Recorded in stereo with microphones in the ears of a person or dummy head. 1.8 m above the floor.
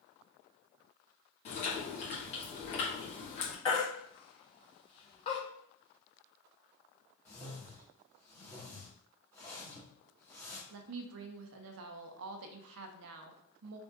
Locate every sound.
1.4 s chewing: 45° left (ahead or behind), 1.3 m
3.6 s a baby crying: 35° left (ahead or behind), 1.0 m
7.2 s a whoosh: 15° left (ahead or behind), 1.4 m
10.7 s a woman speaking: 80° right, 0.6 m